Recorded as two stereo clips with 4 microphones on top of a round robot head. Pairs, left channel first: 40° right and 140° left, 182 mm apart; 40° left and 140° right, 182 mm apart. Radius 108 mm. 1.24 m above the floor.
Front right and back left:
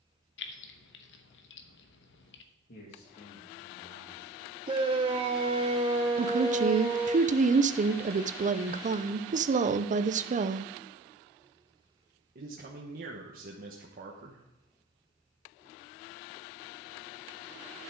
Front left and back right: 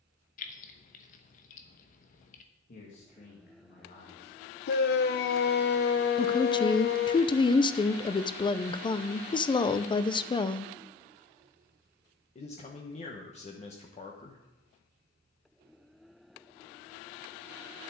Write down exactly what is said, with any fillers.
Okochi, true to the instinct of its blood inclined, is lulled by the spell. "It is coming nearer," said Mister Parker.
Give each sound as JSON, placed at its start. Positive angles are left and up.
{"t": 0.4, "sound": "keys jangling", "azimuth_deg": -10, "distance_m": 0.8}
{"t": 2.7, "sound": "a man speaking", "azimuth_deg": -5, "distance_m": 2.5}
{"t": 4.7, "sound": "a shout", "azimuth_deg": 75, "distance_m": 0.6}
{"t": 6.2, "sound": "a woman speaking", "azimuth_deg": 100, "distance_m": 0.6}
{"t": 12.3, "sound": "a man speaking", "azimuth_deg": 95, "distance_m": 1.2}